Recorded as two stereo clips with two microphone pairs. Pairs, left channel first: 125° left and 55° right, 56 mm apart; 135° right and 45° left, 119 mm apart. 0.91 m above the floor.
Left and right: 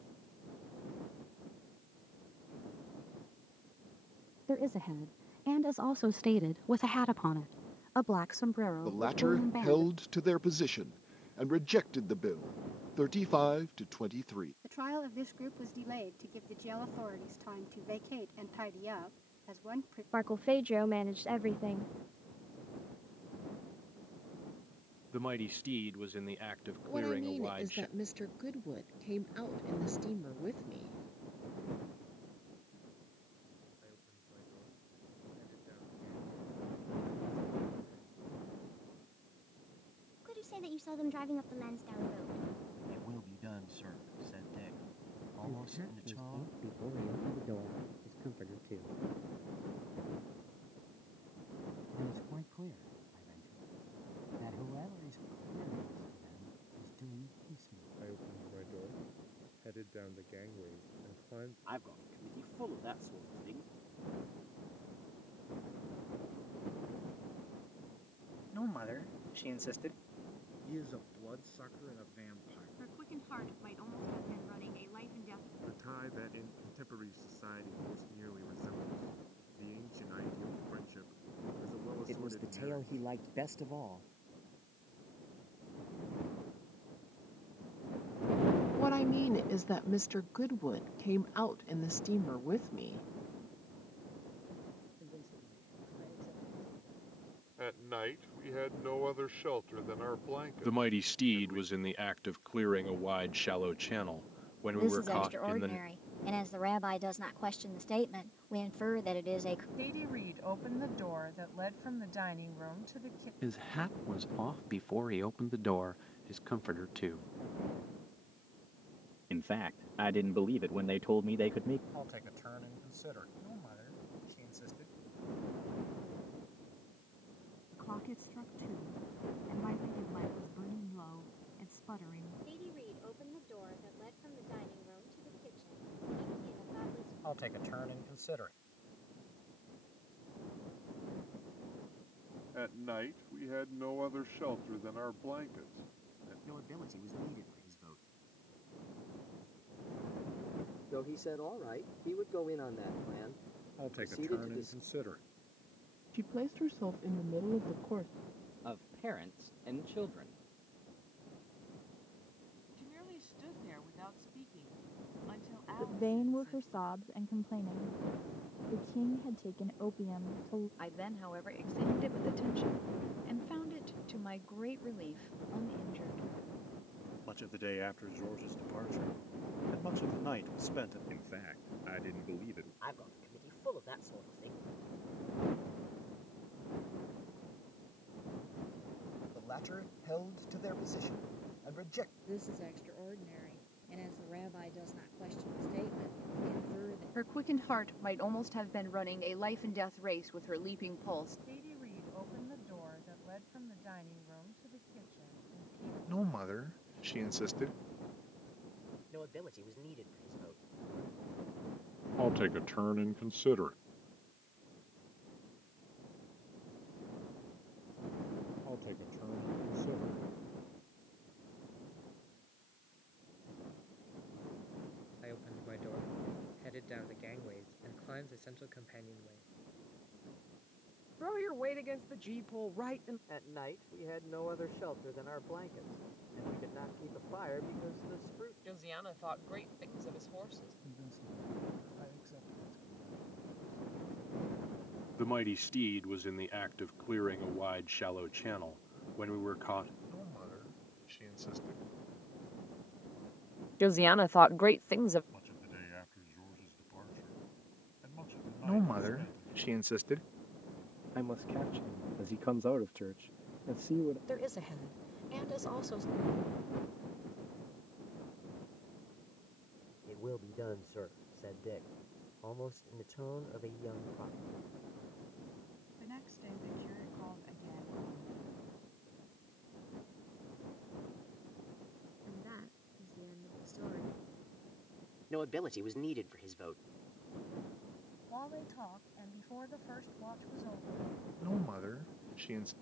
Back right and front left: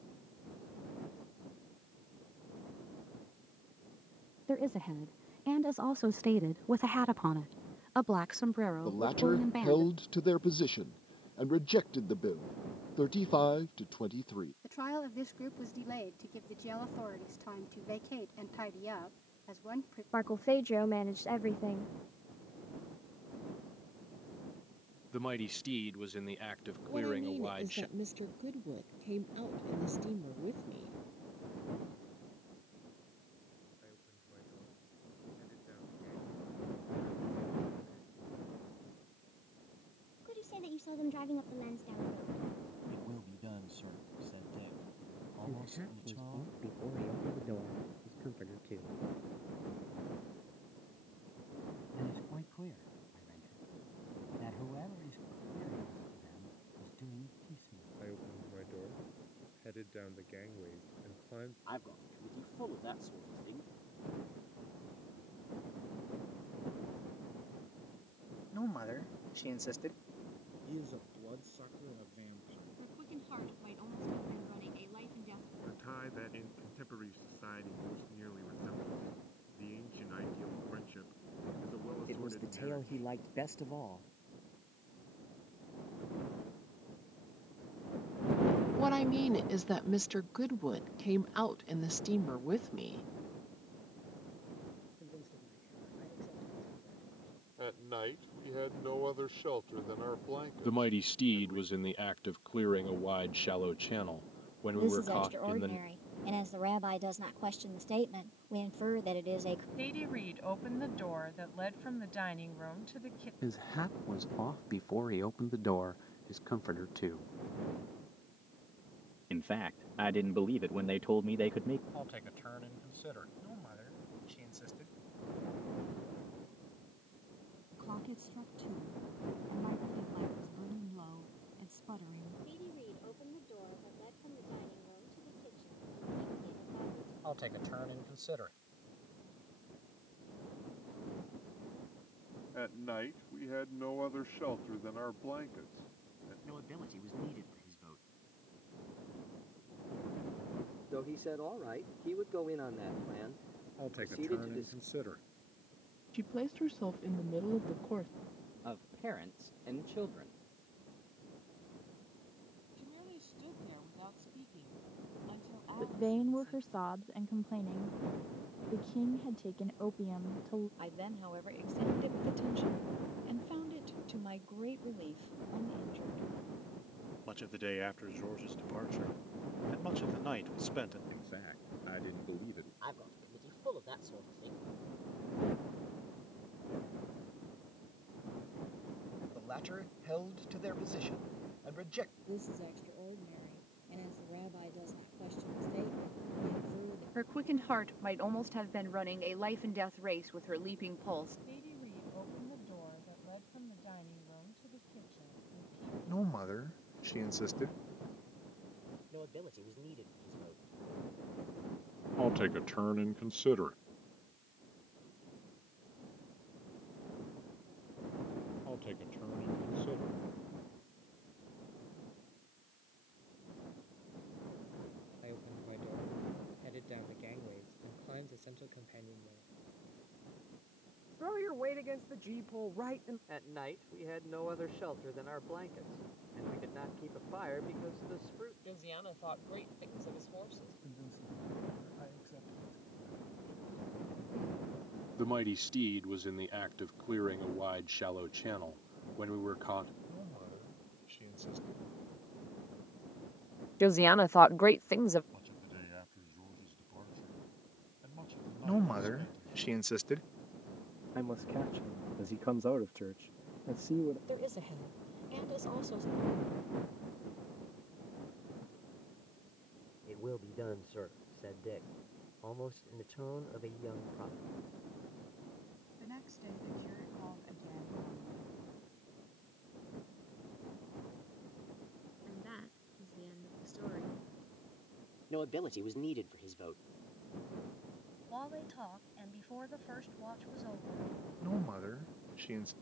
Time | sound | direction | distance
4.5 | a woman speaking | 35° right | ?
8.8 | a man speaking | 135° right | ?
14.6 | a woman speaking | 75° right | ?
20.1 | a woman speaking | 90° right | ?
25.1 | a man speaking | 55° right | ?
26.9 | a woman speaking | 30° left | ?
33.8 | a man speaking | 65° right | ?
40.2 | a woman speaking | 145° right | ?
42.9 | a man speaking | 15° left | ?
45.5 | a man speaking | 30° right | ?
51.9 | a man speaking | 65° right | ?
58.0 | a man speaking | 50° right | ?
61.7 | a man speaking | 85° right | ?
68.5 | a man speaking | 165° left | ?
70.7 | a man speaking | 55° left | ?
72.8 | a woman speaking | 70° left | ?
75.6 | a man speaking | 65° right | ?
82.1 | a man speaking | 75° right | ?
88.7 | a woman speaking | 135° left | ?
95.0 | a man speaking | 50° right | ?
97.6 | a man speaking | 5° left | ?
100.6 | a man speaking | 140° right | ?
104.8 | a woman speaking | 50° left | ?
109.8 | a woman speaking | 60° right | ?
113.4 | a man speaking | 160° right | ?
119.3 | a man speaking | 30° right | ?
121.9 | a man speaking | 60° right | ?
123.4 | a man speaking | 130° left | ?
127.7 | a woman speaking | 75° left | ?
132.4 | a woman speaking | 150° right | ?
137.2 | a man speaking | 95° left | ?
142.5 | a man speaking | 75° right | ?
146.4 | a man speaking | 35° right | ?
150.9 | a man speaking | 115° left | ?
153.8 | a man speaking | 20° right | ?
156.1 | a woman speaking | 55° right | ?
158.6 | a man speaking | 20° right | ?
162.8 | a woman speaking | 15° left | ?
165.8 | a woman speaking | 140° left | ?
170.8 | a woman speaking | 60° left | ?
177.3 | a man speaking | 140° left | ?
181.1 | a man speaking | 85° right | ?
182.8 | a man speaking | 90° left | ?
189.3 | a man speaking | 125° left | ?
192.3 | a woman speaking | 20° left | ?
197.2 | a woman speaking | 110° left | ?
201.5 | a woman speaking | 110° right | ?
206.1 | a man speaking | 130° right | ?
209.1 | a man speaking | 25° left | ?
212.2 | a man speaking | 35° right | ?
218.7 | a man speaking | 60° right | ?
225.2 | a man speaking | 50° left | ?
231.2 | a woman speaking | 55° left | ?
233.3 | a man speaking | 125° left | ?
238.7 | a woman speaking | 145° right | ?
240.8 | a man speaking | 70° right | ?
245.2 | a man speaking | 90° left | ?
250.1 | a man speaking | 35° left | ?
253.8 | a woman speaking | 160° left | ?
255.3 | a man speaking | 85° left | ?
258.6 | a man speaking | 55° right | ?
261.1 | a man speaking | 15° right | ?
264.3 | a woman speaking | 30° left | ?
270.1 | a man speaking | 150° left | ?
276.0 | a woman speaking | 20° right | ?
282.3 | a woman speaking | 45° right | ?
285.3 | a man speaking | 155° right | ?
288.3 | a woman speaking | 135° left | ?
291.4 | a man speaking | 25° right | ?